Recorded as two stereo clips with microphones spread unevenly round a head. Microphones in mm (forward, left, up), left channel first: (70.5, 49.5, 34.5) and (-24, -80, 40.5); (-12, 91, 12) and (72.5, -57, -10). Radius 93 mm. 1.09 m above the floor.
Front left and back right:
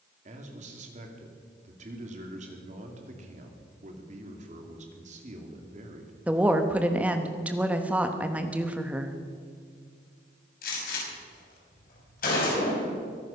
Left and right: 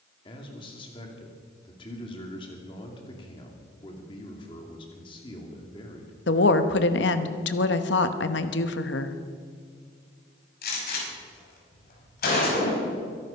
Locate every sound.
0.2 s a man speaking: 175° right, 2.5 m
6.3 s a woman speaking: 150° left, 1.0 m
10.6 s a gunshot: 95° left, 5.5 m